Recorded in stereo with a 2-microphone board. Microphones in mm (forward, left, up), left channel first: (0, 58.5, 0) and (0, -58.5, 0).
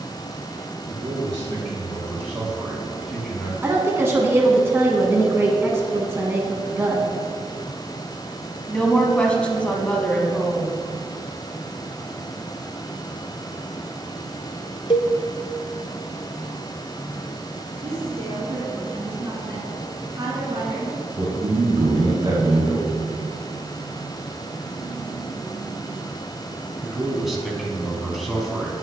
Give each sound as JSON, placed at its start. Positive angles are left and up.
{"t": 0.9, "sound": "a man speaking", "side_deg": -40, "distance_m": 2.5}
{"t": 3.6, "sound": "a woman speaking", "side_deg": -20, "distance_m": 1.3}
{"t": 8.7, "sound": "a woman speaking", "side_deg": 10, "distance_m": 1.1}
{"t": 14.9, "sound": "a cowbell", "side_deg": 55, "distance_m": 0.5}
{"t": 17.8, "sound": "a woman speaking", "side_deg": -50, "distance_m": 2.5}
{"t": 21.2, "sound": "a man speaking", "side_deg": -40, "distance_m": 1.5}
{"t": 26.8, "sound": "a man speaking", "side_deg": 0, "distance_m": 1.3}